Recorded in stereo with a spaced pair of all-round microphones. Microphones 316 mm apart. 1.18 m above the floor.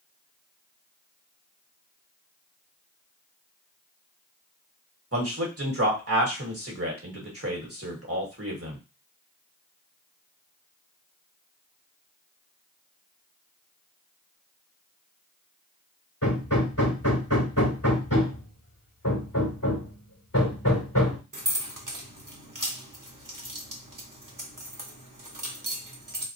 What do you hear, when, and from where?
5.1 s a man speaking: 45° right (ahead or behind), 1.3 m
16.2 s hammering: 75° left (ahead or behind), 2.5 m
21.3 s keys jangling: 75° right (ahead or behind), 0.9 m